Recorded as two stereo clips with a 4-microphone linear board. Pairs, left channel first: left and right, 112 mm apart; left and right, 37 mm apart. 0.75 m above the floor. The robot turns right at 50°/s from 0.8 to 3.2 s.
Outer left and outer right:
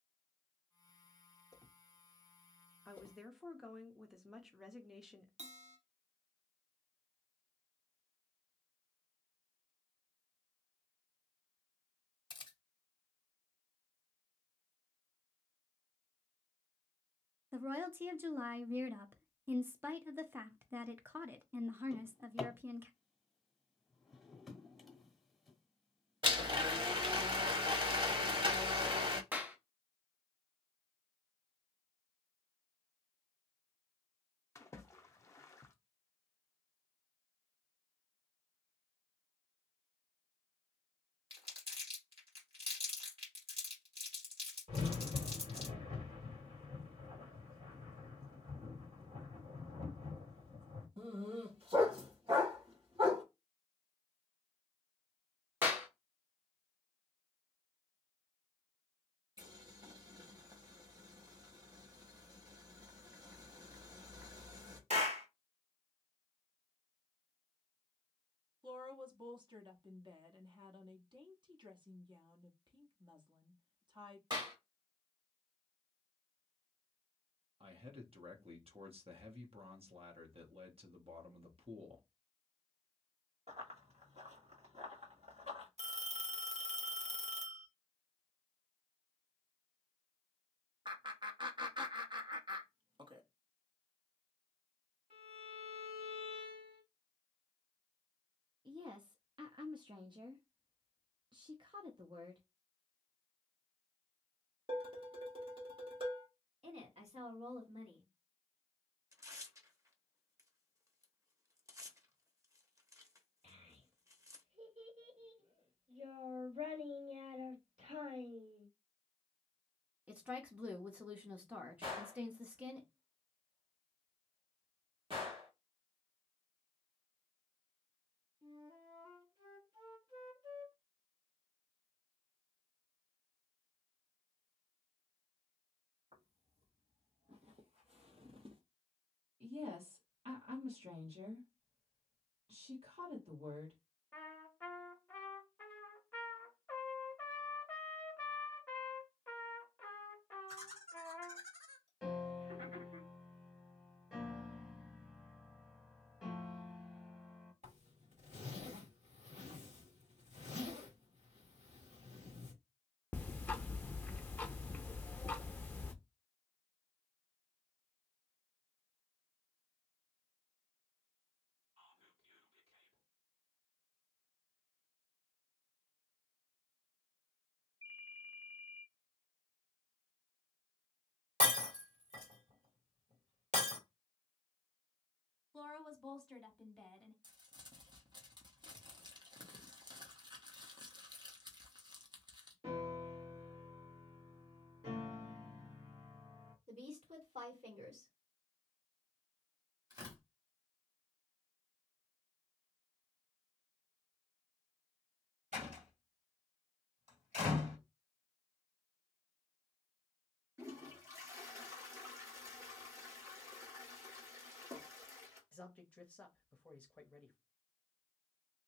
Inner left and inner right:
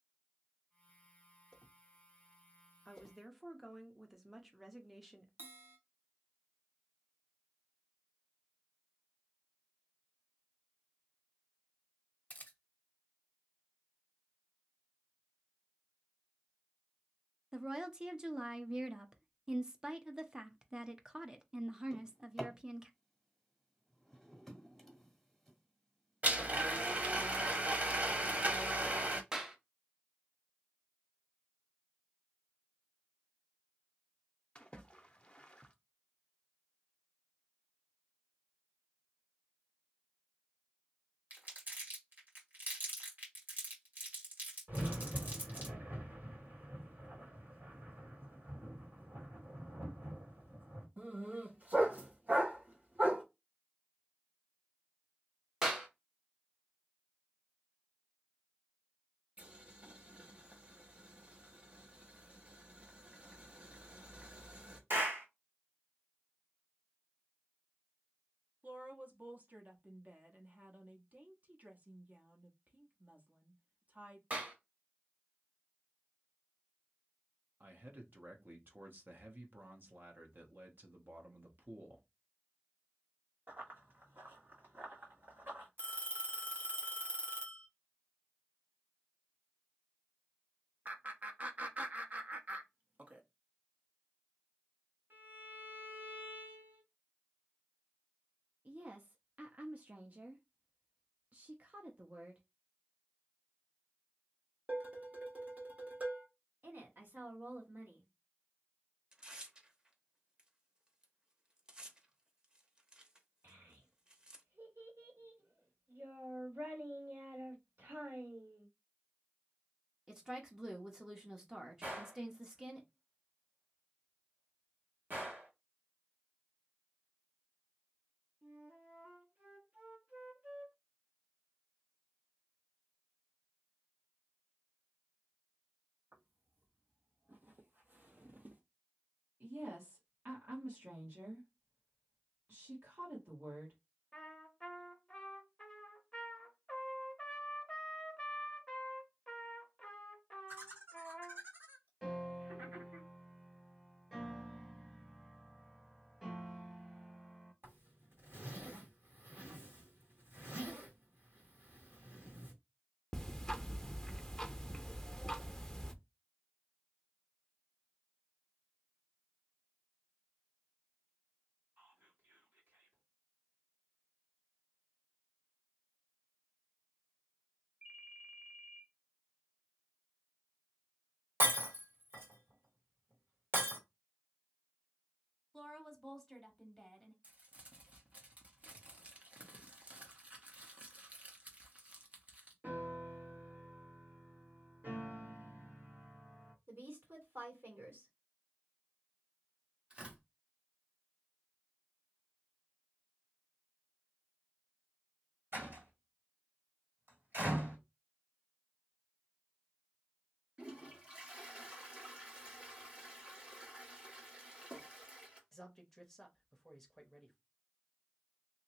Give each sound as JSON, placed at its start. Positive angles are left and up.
{"t": 1.5, "sound": "a whoosh", "side_deg": 30, "distance_m": 0.6}
{"t": 2.9, "sound": "a woman speaking", "side_deg": 5, "distance_m": 0.6}
{"t": 5.4, "sound": "a bell", "side_deg": -70, "distance_m": 0.8}
{"t": 12.3, "sound": "a camera shutter", "side_deg": 40, "distance_m": 0.6}
{"t": 17.5, "sound": "a woman speaking", "side_deg": -20, "distance_m": 0.5}
{"t": 21.9, "sound": "a drawer", "side_deg": 0, "distance_m": 1.1}
{"t": 26.2, "sound": "a blender", "side_deg": -45, "distance_m": 0.7}
{"t": 29.3, "sound": "a clap", "side_deg": -15, "distance_m": 0.6}
{"t": 34.5, "sound": "a splash", "side_deg": 25, "distance_m": 0.5}
{"t": 41.3, "sound": "crumpling", "side_deg": -55, "distance_m": 1.8}
{"t": 44.7, "sound": "a crack", "side_deg": -65, "distance_m": 2.0}
{"t": 51.0, "sound": "a dog barking", "side_deg": -55, "distance_m": 1.8}
{"t": 55.6, "sound": "a clap", "side_deg": -20, "distance_m": 1.2}
{"t": 59.4, "sound": "boiling", "side_deg": -35, "distance_m": 0.8}
{"t": 64.9, "sound": "a clap", "side_deg": -70, "distance_m": 1.3}
{"t": 68.6, "sound": "a woman speaking", "side_deg": -40, "distance_m": 0.9}
{"t": 74.3, "sound": "a clap", "side_deg": -40, "distance_m": 1.2}
{"t": 77.6, "sound": "a man speaking", "side_deg": -55, "distance_m": 0.9}
{"t": 83.5, "sound": "running footsteps", "side_deg": -65, "distance_m": 1.9}
{"t": 85.8, "sound": "a phone ringing", "side_deg": -70, "distance_m": 0.9}
{"t": 90.8, "sound": "laughter", "side_deg": -40, "distance_m": 0.7}
{"t": 95.1, "sound": "a violin", "side_deg": -65, "distance_m": 2.0}
{"t": 98.7, "sound": "a woman speaking", "side_deg": -40, "distance_m": 0.5}
{"t": 104.7, "sound": "dishes clattering", "side_deg": -50, "distance_m": 1.4}
{"t": 106.6, "sound": "a woman speaking", "side_deg": -60, "distance_m": 1.6}
{"t": 109.1, "sound": "tearing paper", "side_deg": -25, "distance_m": 0.7}
{"t": 113.4, "sound": "a child speaking", "side_deg": -80, "distance_m": 2.0}
{"t": 120.1, "sound": "a woman speaking", "side_deg": -10, "distance_m": 0.8}
{"t": 121.8, "sound": "a gunshot", "side_deg": -50, "distance_m": 1.8}
{"t": 128.4, "sound": "a flute", "side_deg": -40, "distance_m": 0.9}
{"t": 136.1, "sound": "footsteps", "side_deg": -65, "distance_m": 2.0}
{"t": 139.4, "sound": "a woman speaking", "side_deg": -55, "distance_m": 1.6}
{"t": 144.1, "sound": "a trumpet", "side_deg": 15, "distance_m": 1.0}
{"t": 150.5, "sound": "laughter", "side_deg": -70, "distance_m": 2.0}
{"t": 152.0, "sound": "a piano", "side_deg": -5, "distance_m": 1.5}
{"t": 157.6, "sound": "a zipper", "side_deg": -75, "distance_m": 1.8}
{"t": 163.1, "sound": "ticking", "side_deg": 15, "distance_m": 0.5}
{"t": 171.8, "sound": "whispering", "side_deg": -60, "distance_m": 2.0}
{"t": 177.8, "sound": "a ringtone", "side_deg": -35, "distance_m": 0.9}
{"t": 181.4, "sound": "breaking glass", "side_deg": -80, "distance_m": 1.9}
{"t": 185.5, "sound": "a woman speaking", "side_deg": 5, "distance_m": 1.3}
{"t": 187.2, "sound": "crumpling", "side_deg": -40, "distance_m": 0.8}
{"t": 192.6, "sound": "a piano", "side_deg": -55, "distance_m": 1.9}
{"t": 196.7, "sound": "a woman speaking", "side_deg": -75, "distance_m": 2.0}
{"t": 199.9, "sound": "tearing paper", "side_deg": -35, "distance_m": 1.5}
{"t": 205.5, "sound": "a door slam", "side_deg": -85, "distance_m": 2.0}
{"t": 210.6, "sound": "a toilet flushing", "side_deg": -25, "distance_m": 1.1}
{"t": 215.5, "sound": "a man speaking", "side_deg": 10, "distance_m": 0.9}